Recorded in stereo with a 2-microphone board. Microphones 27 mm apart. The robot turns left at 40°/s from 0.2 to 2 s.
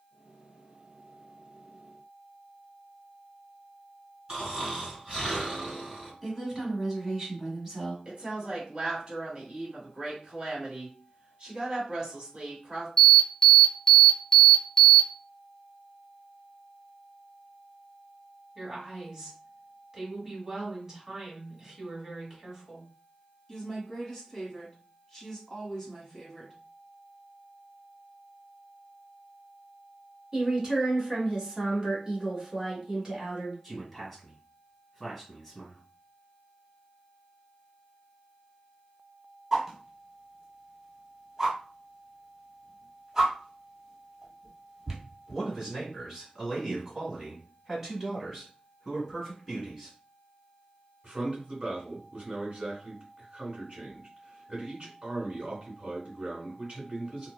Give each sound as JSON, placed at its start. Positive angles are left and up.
{"t": 4.3, "sound": "snoring", "side_deg": -35, "distance_m": 1.8}
{"t": 6.2, "sound": "a woman speaking", "side_deg": -15, "distance_m": 1.3}
{"t": 8.1, "sound": "a woman speaking", "side_deg": -30, "distance_m": 1.7}
{"t": 13.0, "sound": "an alarm", "side_deg": 15, "distance_m": 1.3}
{"t": 18.6, "sound": "a woman speaking", "side_deg": -25, "distance_m": 1.3}
{"t": 23.5, "sound": "a woman speaking", "side_deg": 20, "distance_m": 1.3}
{"t": 30.3, "sound": "a woman speaking", "side_deg": -30, "distance_m": 1.6}
{"t": 33.6, "sound": "a man speaking", "side_deg": 0, "distance_m": 1.7}
{"t": 39.5, "sound": "a whoosh", "side_deg": -15, "distance_m": 1.0}
{"t": 45.3, "sound": "a man speaking", "side_deg": -10, "distance_m": 1.7}
{"t": 51.0, "sound": "a man speaking", "side_deg": -35, "distance_m": 1.5}